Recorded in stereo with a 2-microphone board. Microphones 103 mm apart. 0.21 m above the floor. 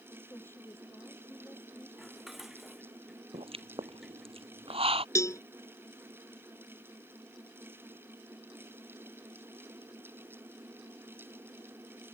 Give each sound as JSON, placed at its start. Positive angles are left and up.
{"t": 0.3, "sound": "a woman speaking", "side_deg": 20}
{"t": 2.0, "sound": "dishes clattering", "side_deg": 0}
{"t": 3.3, "sound": "a pop", "side_deg": -65}
{"t": 5.2, "sound": "a cowbell", "side_deg": 30}